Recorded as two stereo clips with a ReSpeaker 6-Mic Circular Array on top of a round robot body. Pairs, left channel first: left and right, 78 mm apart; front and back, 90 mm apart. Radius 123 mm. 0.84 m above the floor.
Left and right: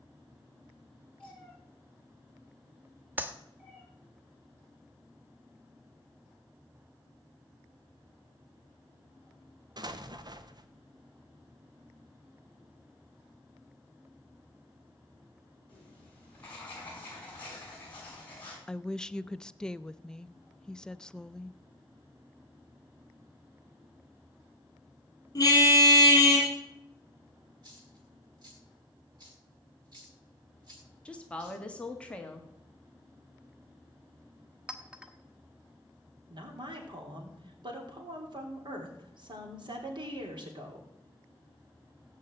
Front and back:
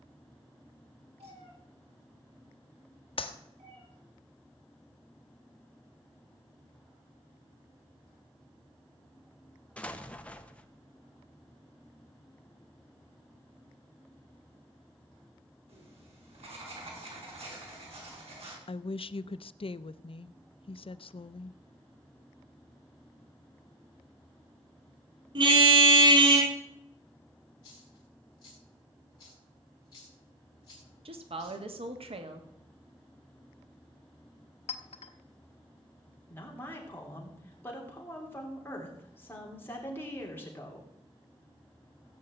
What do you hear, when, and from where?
1.2 s a cat meowing: 170° left, 9 m; by 3.9 s straight behind, 9 m
3.2 s a clap: 20° right, 1.5 m
9.8 s an explosion: 75° right, 1.2 m
15.7 s writing: 165° left, 5 m
18.7 s a woman speaking: 10° left, 0.6 m
25.4 s a car horn: 145° left, 6 m
27.6 s a dropped coin: 50° right, 3.5 m
31.1 s a woman speaking: 170° left, 1.6 m
34.7 s a clink: 10° right, 1.2 m
36.3 s a woman speaking: 65° right, 3.5 m